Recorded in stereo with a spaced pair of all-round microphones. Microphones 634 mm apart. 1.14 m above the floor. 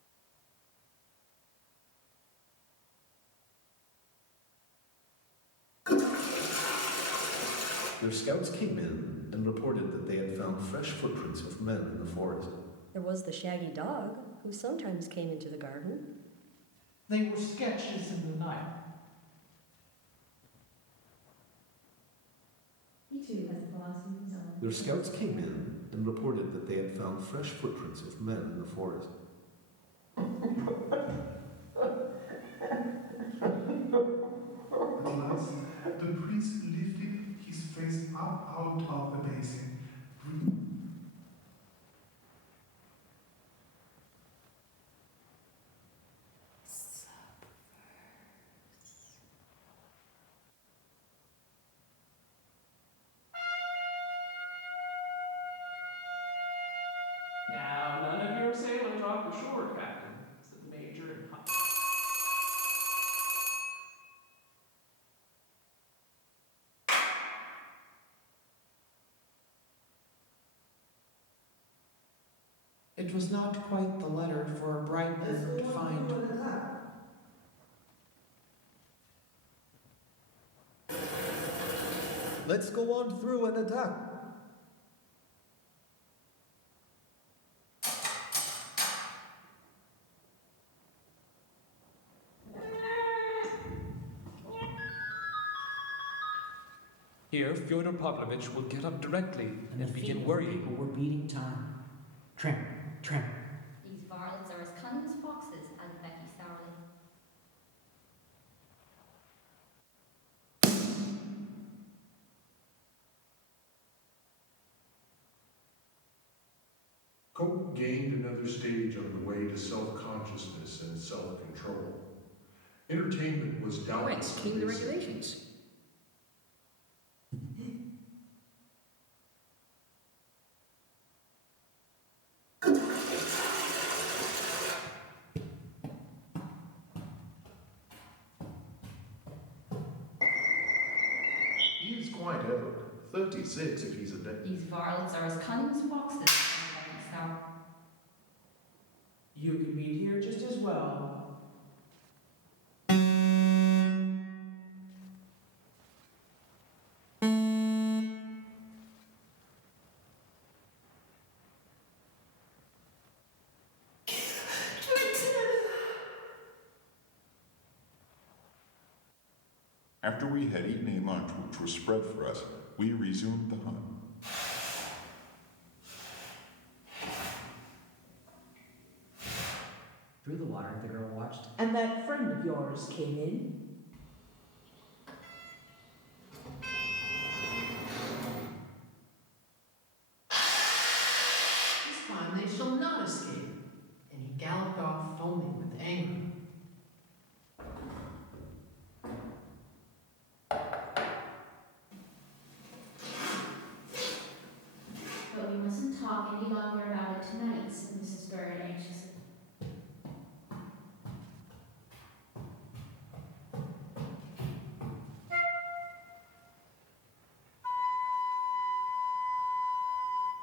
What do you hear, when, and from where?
5.9 s a toilet flushing: 25° left (ahead or behind), 0.6 m
8.0 s a man speaking: 55° left (ahead or behind), 1.0 m
12.9 s a woman speaking: 55° right (ahead or behind), 0.5 m
17.1 s a man speaking: 50° left (ahead or behind), 1.2 m
23.1 s a woman speaking: 80° left, 1.5 m
24.6 s a man speaking: 35° right (ahead or behind), 0.9 m
30.2 s laughter: 40° right (ahead or behind), 0.7 m
35.0 s a man speaking: 50° left (ahead or behind), 3 m
40.4 s a thud: 15° left (ahead or behind), 0.6 m
46.6 s whispering: 15° left (ahead or behind), 0.7 m
53.3 s a trumpet: 35° left (ahead or behind), 2 m
57.5 s a woman speaking: 35° left (ahead or behind), 0.8 m
61.5 s a phone ringing: centre (ahead or behind), 1.3 m
66.9 s a clap: 70° left (ahead or behind), 3.5 m
73.0 s a woman speaking: 85° left, 1.2 m
75.2 s a man speaking: 45° left (ahead or behind), 3 m
80.9 s boiling: 40° left (ahead or behind), 2 m
82.5 s a man speaking: 65° left (ahead or behind), 0.6 m
87.8 s cutlery clinking: 15° left (ahead or behind), 1.4 m
92.4 s a cat meowing: 35° left (ahead or behind), 1.0 m
94.8 s a ringtone: 65° left (ahead or behind), 1.8 m
97.3 s a man speaking: 60° left (ahead or behind), 0.6 m
99.7 s a man speaking: 10° right (ahead or behind), 0.9 m
103.8 s a woman speaking: 60° left (ahead or behind), 1.8 m
110.6 s a snare drum: 40° right (ahead or behind), 0.7 m
117.3 s a man speaking: 60° left (ahead or behind), 1.9 m
124.0 s a man speaking: 20° right (ahead or behind), 0.6 m
127.3 s breathing: 20° right (ahead or behind), 0.8 m
132.6 s a toilet flushing: 40° right (ahead or behind), 0.8 m
134.9 s footsteps: 25° right (ahead or behind), 1.4 m; by 139.8 s 55° left (ahead or behind), 3 m
140.2 s a bird: 5° left (ahead or behind), 0.7 m
141.8 s a man speaking: centre (ahead or behind), 1.2 m
144.4 s a woman speaking: 45° left (ahead or behind), 2 m
146.3 s a clap: 85° left, 1.7 m
149.3 s a woman speaking: 65° left (ahead or behind), 2.5 m
152.9 s an alarm: 55° left (ahead or behind), 3 m
157.2 s an alarm: 5° right (ahead or behind), 0.6 m
164.1 s a sneeze: 75° left (ahead or behind), 2.5 m
170.0 s a man speaking: 45° left (ahead or behind), 0.7 m
174.2 s a whoosh: 85° left, 2 m
180.2 s a man speaking: 25° right (ahead or behind), 1.2 m
181.6 s a woman speaking: 5° right (ahead or behind), 0.7 m
183.9 s a sliding door: centre (ahead or behind), 1.3 m
190.3 s a drill: 80° left, 1.9 m
191.8 s a woman speaking: 75° left (ahead or behind), 1.9 m
197.6 s a thud: 55° left (ahead or behind), 3 m
200.5 s knocking: 50° left (ahead or behind), 0.8 m
201.9 s a zipper: 80° left, 1.7 m
205.3 s a woman speaking: 70° left (ahead or behind), 2 m
209.2 s footsteps: 60° left (ahead or behind), 2 m; by 214.9 s 75° left (ahead or behind), 5 m
215.3 s a flute: 30° right (ahead or behind), 1.4 m
217.6 s a flute: 5° left (ahead or behind), 0.6 m